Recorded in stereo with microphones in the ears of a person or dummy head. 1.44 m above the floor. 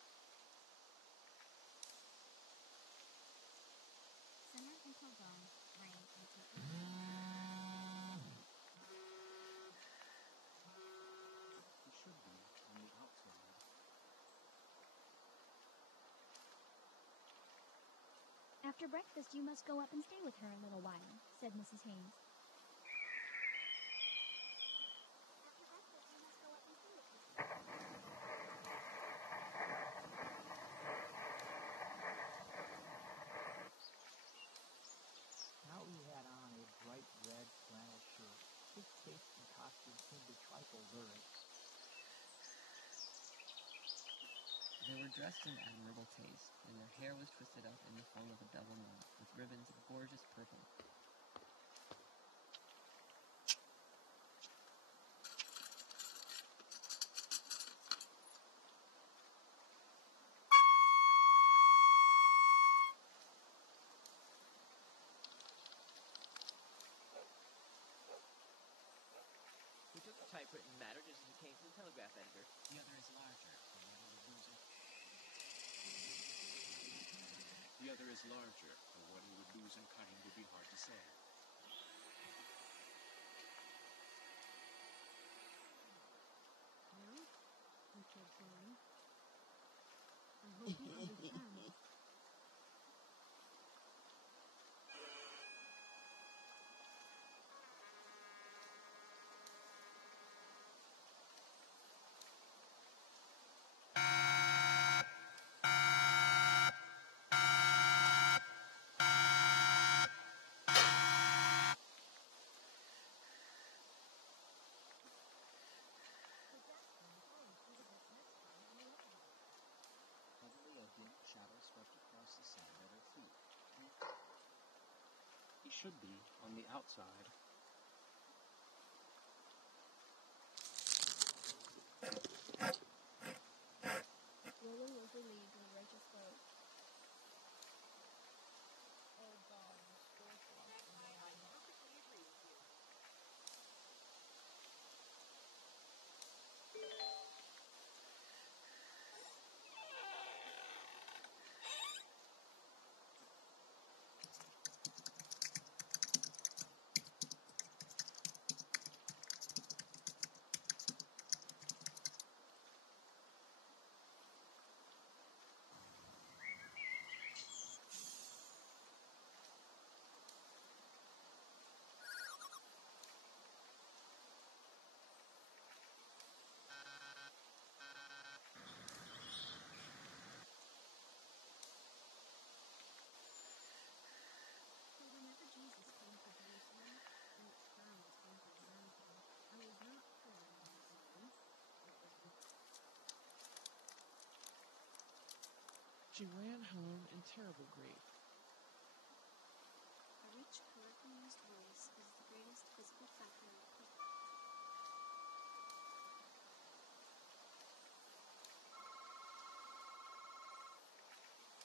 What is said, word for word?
Summer until dawn, rain until evening. It should be on the outside. After breakfast, you must go up and stay with her a little while, said Missus Haynes. Now he had on a bright red flannel shirt. His taste and costume seemed a trifle lurid. They were dressed in admirable taste, and their hair was twisted up in the form of a double knot, with ribbons of gorgeous purple. We took the typewritten matter just as it came from the telegraph editor. The other is larger, and the other would lose it. The other is larger, and what he would lose in cutting would be hard to say. Well, Richard Thorne, I hope you understand. Shadow swept across the sand at her feet. He should be on the outside. Roland was relieved when Rachel spoke. Oh God, I'm so sorry. I perfectly agree with you. Jesus came to Jerusalem, and its crown was centered around him. I was not poor in my son. She ran home in terrible grief. A rich, color-confused voice is the greatest physical factor in the people.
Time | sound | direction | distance
4.5 | a woman speaking | 45° left (ahead or behind) | ?
6.6 | a phone buzzing | 40° right (ahead or behind) | ?
8.7 | a phone buzzing | 85° left | ?
11.8 | a man speaking | 85° left | ?
18.6 | a woman speaking | 55° left (ahead or behind) | ?
22.9 | a bird | 5° left (ahead or behind) | ?
25.4 | a woman speaking | 85° right | ?
27.3 | writing | 10° left (ahead or behind) | ?
33.8 | a bird | 50° left (ahead or behind) | ?
35.6 | a man speaking | 20° right (ahead or behind) | ?
41.3 | a bird | 60° left (ahead or behind) | ?
44.8 | a man speaking | 50° right (ahead or behind) | ?
50.8 | footsteps | 55° left (ahead or behind) | ?
52.5 | ticking | 85° right | ?
55.2 | cutlery clinking | 60° left (ahead or behind) | ?
60.5 | a flute | 75° left (ahead or behind) | ?
65.2 | crumpling | 30° left (ahead or behind) | ?
67.1 | a dog barking | 55° right (ahead or behind) | ?
69.9 | a man speaking | 5° right (ahead or behind) | ?
72.7 | a man speaking | 65° right (ahead or behind) | ?
74.7 | a hiss | 50° left (ahead or behind) | ?
77.8 | a man speaking | 70° left (ahead or behind) | ?
81.6 | a blender | 60° right (ahead or behind) | ?
86.9 | a woman speaking | 5° right (ahead or behind) | ?
90.7 | laughter | 20° left (ahead or behind) | ?
94.9 | a violin | 15° right (ahead or behind) | ?
97.5 | a trumpet | 65° left (ahead or behind) | ?
104.0 | a siren | 55° left (ahead or behind) | ?
110.8 | a clap | 80° left | ?
116.5 | a woman speaking | 80° right | ?
120.4 | a man speaking | 25° left (ahead or behind) | ?
124.0 | a gunshot | 25° left (ahead or behind) | ?
125.6 | a man speaking | 15° left (ahead or behind) | ?
130.6 | chewing | 55° right (ahead or behind) | ?
132.0 | sawing | centre (ahead or behind) | ?
134.6 | a woman speaking | 40° left (ahead or behind) | ?
139.2 | a woman speaking | 40° left (ahead or behind) | ?
140.7 | a woman speaking | 45° left (ahead or behind) | ?
146.7 | a ringtone | 65° left (ahead or behind) | ?
149.1 | a squeak | 40° left (ahead or behind) | ?
154.2 | typing on a keyboard | 65° left (ahead or behind) | ?
165.7 | a bird | 80° left | ?
167.9 | laughter | 50° right (ahead or behind) | ?
172.0 | a ringtone | 70° left (ahead or behind) | ?
176.7 | an alarm clock | 5° right (ahead or behind) | ?
178.6 | a squeak | 5° left (ahead or behind) | ?
183.2 | a squeak | 75° left (ahead or behind) | ?
185.0 | a woman speaking | 85° left | ?
189.5 | a woman speaking | 45° left (ahead or behind) | ?
192.4 | frying | 80° left | ?
196.1 | a woman speaking | 55° right (ahead or behind) | ?
200.2 | a woman speaking | 60° left (ahead or behind) | ?
204.0 | a flute | 85° left | ?
208.7 | a phone ringing | 15° right (ahead or behind) | ?